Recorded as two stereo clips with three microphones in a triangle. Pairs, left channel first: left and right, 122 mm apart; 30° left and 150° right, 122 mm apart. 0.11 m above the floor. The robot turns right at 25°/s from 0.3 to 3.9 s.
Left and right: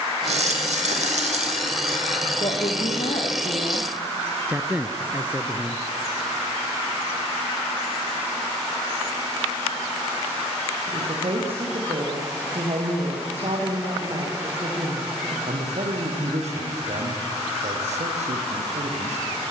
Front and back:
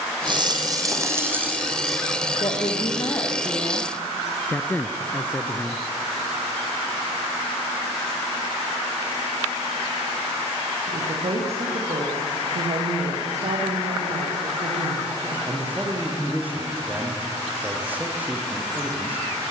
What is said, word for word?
What would you like, dear? Captain, I said to him. With the face of the boy, who had nearly sobbing out loud for dinner. And before he reached home, said six feet from Clayton,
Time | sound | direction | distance
0.3 | a rattle | 105° right | 3.5 m
2.4 | a woman speaking | 65° left | 4 m
4.5 | a man speaking | 35° right | 1.2 m
10.9 | a woman speaking | 125° right | 7 m
15.5 | a man speaking | 75° right | 6 m